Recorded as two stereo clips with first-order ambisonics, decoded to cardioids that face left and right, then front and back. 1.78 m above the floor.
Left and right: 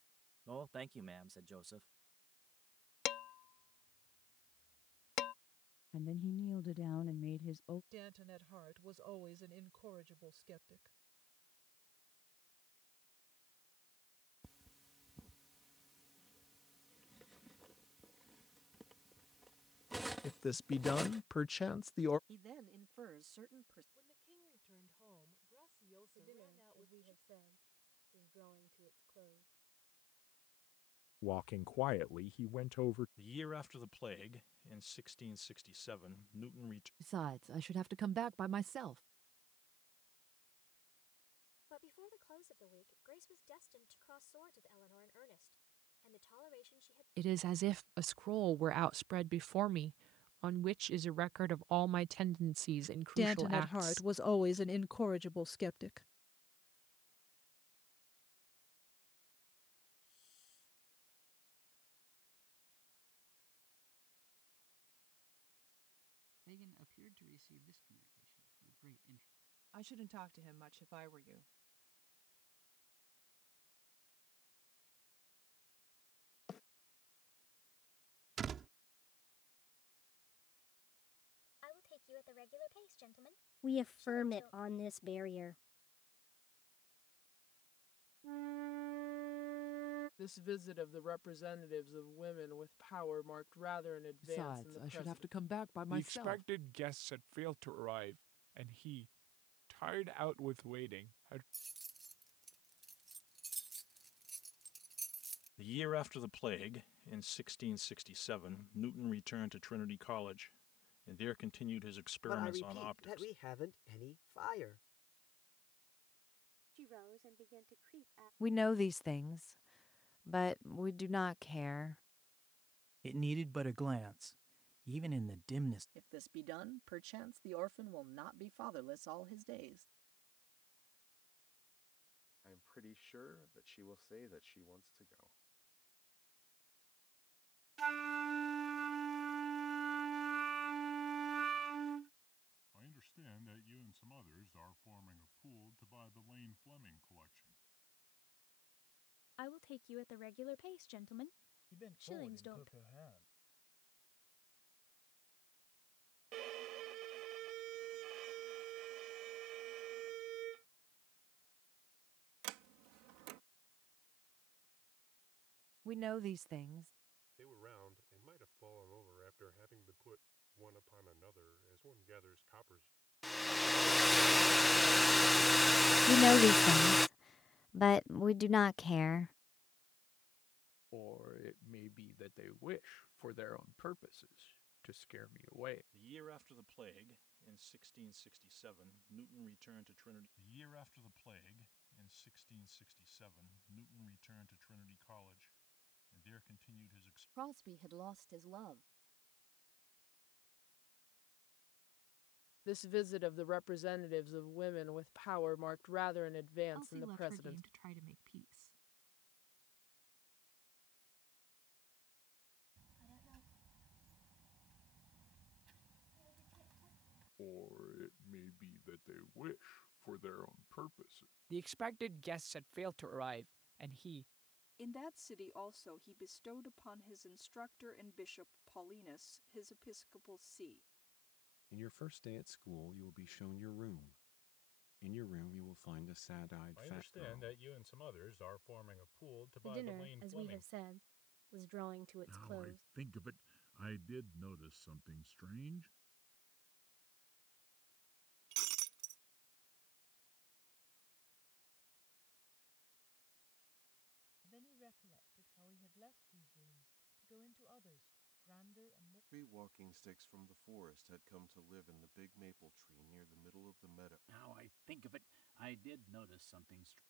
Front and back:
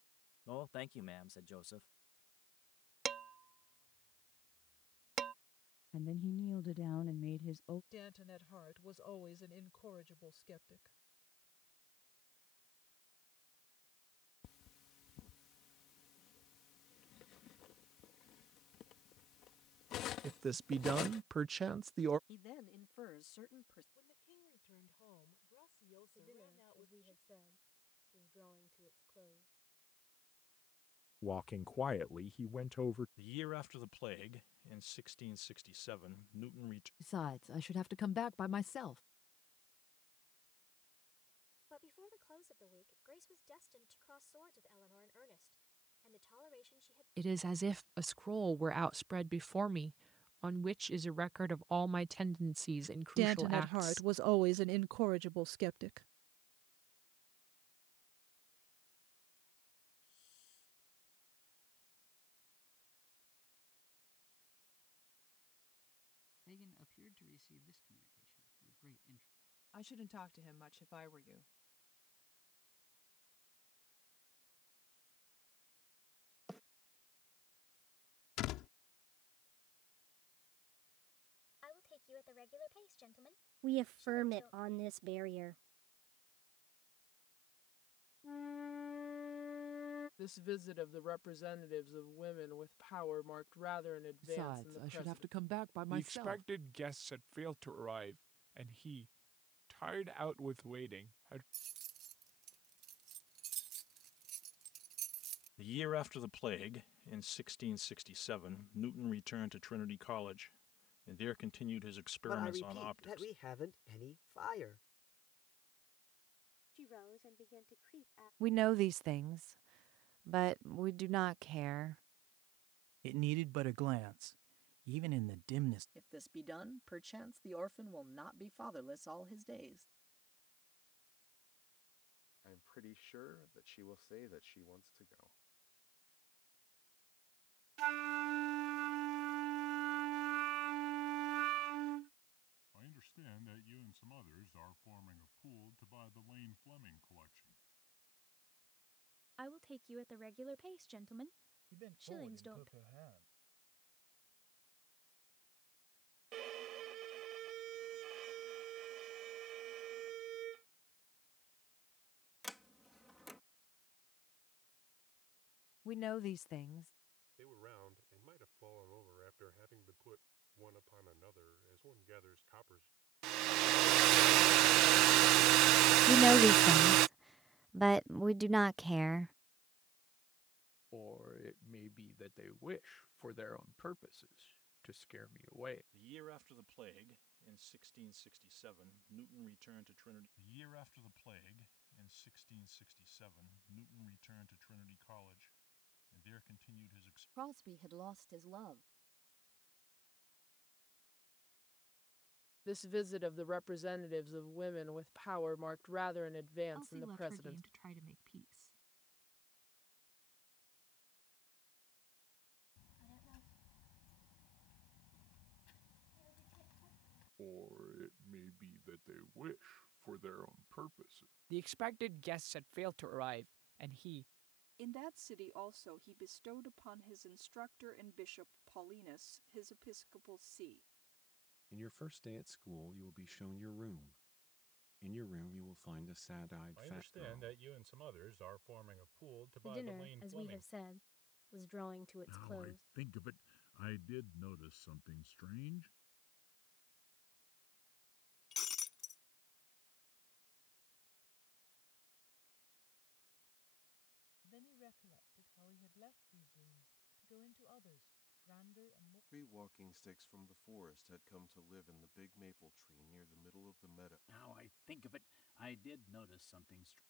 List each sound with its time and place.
0.5 s a man speaking: 20° right
3.0 s dishes clattering: 125° left
5.9 s a woman speaking: 45° left
7.9 s a woman speaking: 55° right
14.4 s cutlery clinking: 10° right
20.2 s a man speaking: 145° left
22.3 s a man speaking: 35° right
23.9 s a woman speaking: straight ahead
26.1 s a woman speaking: 85° right
31.2 s a man speaking: 70° left
33.2 s a man speaking: 20° left
37.0 s a woman speaking: 50° right
41.7 s a woman speaking: 80° left
47.2 s a woman speaking: 110° right
53.2 s a woman speaking: 165° left
60.0 s a hiss: 35° left
66.5 s a man speaking: 75° right
69.7 s a woman speaking: 65° right
76.5 s a bird: 100° left
78.4 s a door slam: 30° right
81.6 s a woman speaking: 65° left
83.6 s a woman speaking: 155° left
88.2 s a flute: 70° right
90.2 s a woman speaking: 40° left
94.2 s a woman speaking: 155° left
95.9 s a man speaking: 110° right
101.5 s keys jangling: 165° right
105.6 s a man speaking: 50° left
112.3 s a man speaking: 55° left
116.8 s a woman speaking: 50° right
118.4 s a woman speaking: 170° left
123.0 s a man speaking: 170° right
126.0 s a man speaking: 95° right
132.4 s a man speaking: 15° left
137.8 s a flute: 155° right
142.7 s a man speaking: 10° left
149.4 s a woman speaking: 100° left
151.7 s a man speaking: 155° left
156.3 s a violin: 135° right
162.4 s a sliding door: 90° right
165.8 s a woman speaking: 45° right
167.4 s a man speaking: 150° right
173.2 s a hair dryer: 175° left
176.1 s a woman speaking: 110° left
180.9 s a man speaking: 75° left
185.9 s a man speaking: 145° right
190.4 s a man speaking: 25° left
197.4 s a woman speaking: 135° right
202.7 s a woman speaking: 85° left
206.7 s a woman speaking: 110° right
212.8 s a child speaking: 30° right
217.4 s a man speaking: 130° left
221.5 s a man speaking: 160° right
224.8 s a woman speaking: 170° left
231.7 s a man speaking: 90° left
236.8 s a man speaking: 135° left
239.6 s a woman speaking: 80° right
242.3 s a man speaking: 15° right
248.5 s breaking glass: 65° right
254.4 s a woman speaking: 5° left
259.3 s a man speaking: 70° right
264.3 s a man speaking: 70° right